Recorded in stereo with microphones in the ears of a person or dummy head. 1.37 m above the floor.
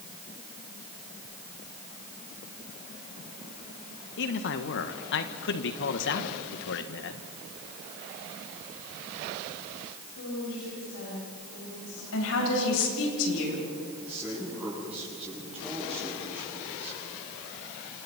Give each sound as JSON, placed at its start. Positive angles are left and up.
{"t": 4.2, "sound": "a man speaking", "side_deg": 60, "distance_m": 1.5}
{"t": 10.2, "sound": "a woman speaking", "side_deg": 70, "distance_m": 7.0}
{"t": 12.1, "sound": "a woman speaking", "side_deg": 75, "distance_m": 9.0}
{"t": 14.0, "sound": "a man speaking", "side_deg": -5, "distance_m": 8.5}